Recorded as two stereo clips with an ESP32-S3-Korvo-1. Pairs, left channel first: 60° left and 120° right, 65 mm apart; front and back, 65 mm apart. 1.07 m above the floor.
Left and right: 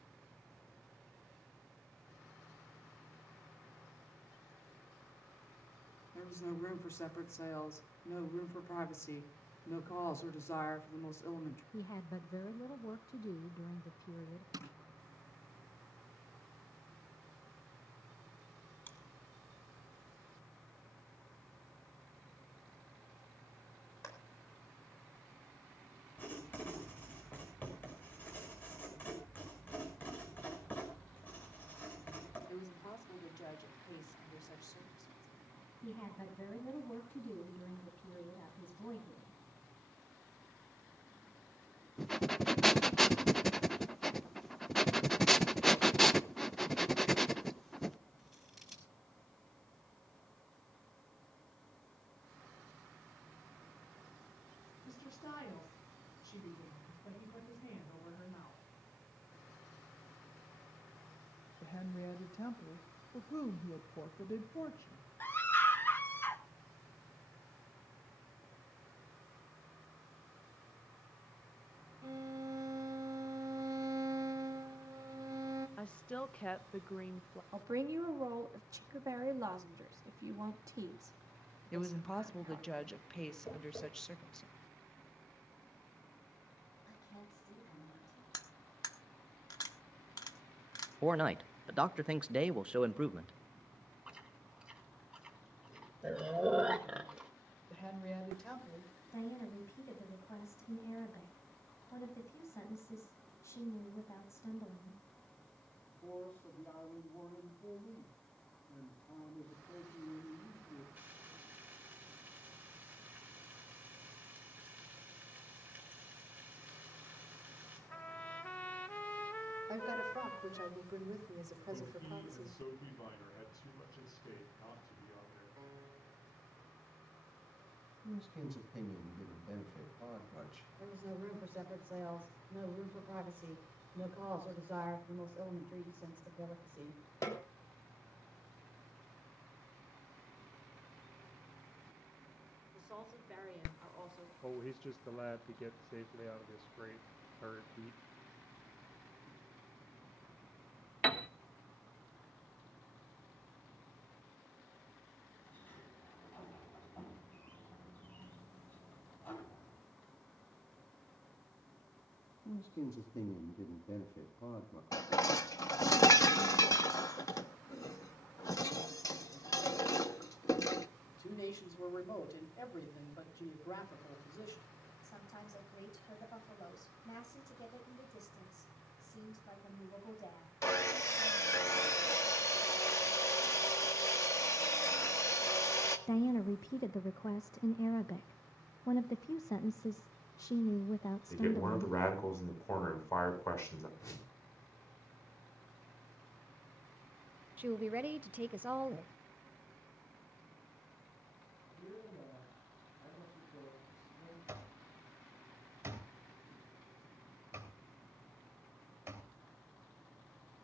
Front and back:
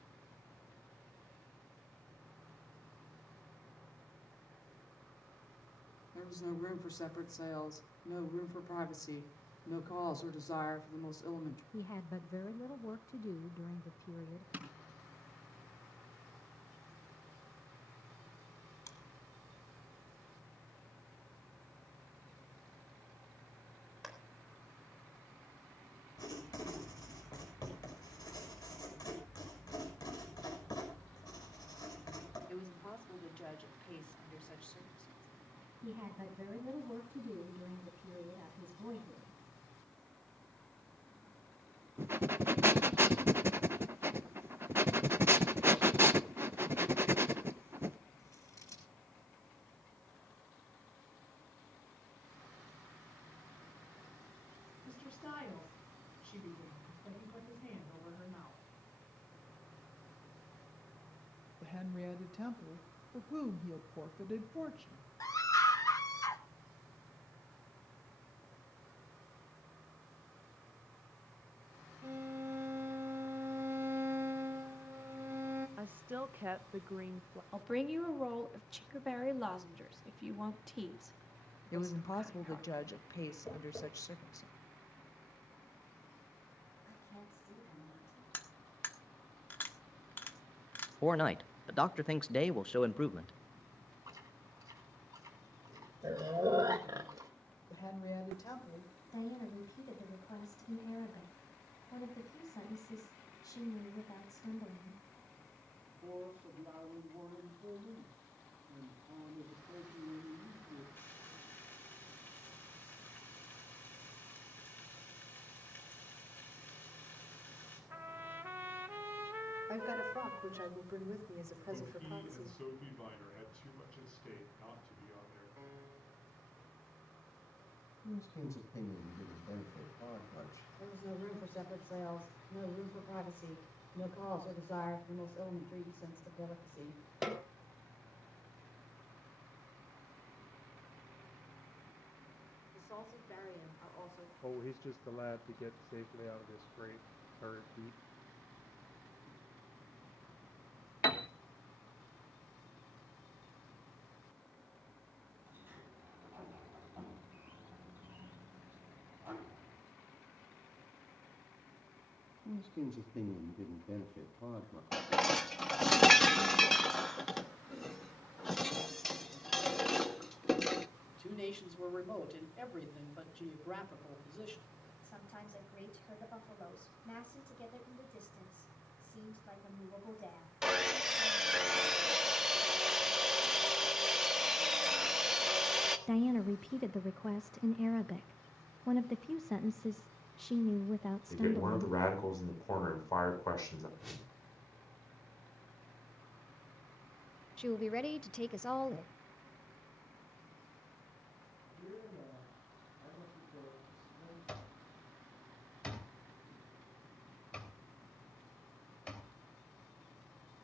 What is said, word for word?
There was no room for separate cells, no room for privacy, no cause or desire for the most elementary. He had but very little work to do during the period. It was impossible to judge a case under such circumstances. He had but very little work to do during the period of his boyhood. Mister Stiles, she began, but he put his hand over her mouth. Henrietta Temple, for whom he had forfeited fortune. I still kept the green flag. I'll bring you a roll of chickerberry lozenges if you want teas. It was impossible to judge a pace under such circumstances. I can't see them. Poor night. The doctor thinks day will show improvement. The Henrietta Temple. Diana repeated the request in Arabic, one of the few sentences she knew without stumbling. Chorus of the island warning Pullman, and time is approaching when the usual. I've got a frock which I will bring with me as a present Both for Patsy. And Sophie Viner had too much at stake not to be on there. Erskine's opinion didn't benefit Pod much. There was no room for separate cells, no room for privacy, no cause or desire for the most elementary sense of delicacy. The salty Varian are also... Oh, he's just the lad to get safely out of this great hurricane heat. Erskine's opinion didn't benefit Pod much. Two nations were remote in everything but geographical position. Sometimes a great herd of buffaloes, massing together in the distance, seemed like a movable dam. Diana repeated the request in Arabic, one of the few sentences she knew without stumbling. They get one of the radicals in the corner and fire questions at them. She will be ready to take us all in. Dear lad, I must report this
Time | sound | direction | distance
6.1 | a woman speaking | 15° left | 2 m
11.7 | a woman speaking | 35° left | 0.7 m
14.5 | tapping | 115° right | 5 m
18.9 | chewing | 10° left | 1.4 m
24.0 | a clap | 95° left | 3.5 m
26.2 | writing | straight ahead | 5.5 m
32.5 | a woman speaking | 70° left | 2.5 m
35.8 | a woman speaking | 120° left | 7.5 m
42.0 | breathing | 145° left | 0.6 m
48.2 | scissors | 35° right | 5.5 m
54.9 | a woman speaking | 70° left | 9.5 m
61.6 | a woman speaking | 90° left | 1.1 m
65.2 | a scream | 10° left | 1.4 m
72.0 | a violin | 130° right | 1.1 m
75.8 | a woman speaking | 130° left | 0.7 m
77.5 | a woman speaking | 90° right | 1.7 m
81.7 | a woman speaking | 20° right | 1.1 m
83.5 | tapping | 45° left | 8.5 m
86.8 | a woman speaking | 45° left | 7.5 m
88.3 | cutlery clinking | 60° left | 1.3 m
91.0 | a man speaking | 65° right | 0.6 m
94.1 | chewing | 165° left | 1.9 m
97.7 | a woman speaking | 20° right | 4.5 m
99.1 | a woman speaking | 20° left | 6 m
105.9 | a man speaking | 125° left | 6.5 m
111.0 | frying | 55° right | 4.5 m
117.9 | a trumpet | 125° left | 1.0 m
119.7 | a woman speaking | 135° right | 4 m
121.7 | a man speaking | 75° left | 10 m
125.6 | a piano | 135° right | 4.5 m
128.0 | a man speaking | 35° right | 5.5 m
130.8 | a woman speaking | 50° right | 4 m
137.2 | a snare drum | 95° left | 3 m
142.7 | a woman speaking | 45° right | 3 m
144.4 | a man speaking | 20° right | 0.7 m
151.0 | a piano | 10° right | 1.3 m
155.5 | a sliding door | 120° left | 9 m
162.4 | a man speaking | 80° left | 1.7 m
164.9 | dishes clattering | 85° left | 0.8 m
171.1 | a man speaking | 80° left | 3 m
175.0 | a woman speaking | 70° left | 6 m
180.6 | sawing | 100° left | 1.4 m
186.1 | a woman speaking | 85° left | 0.6 m
191.3 | a man speaking | 15° left | 4.5 m
194.0 | a whoosh | 90° left | 3 m
197.6 | a woman speaking | 70° right | 0.6 m
201.7 | a man speaking | 25° left | 8 m
204.5 | an alarm clock | 75° right | 3 m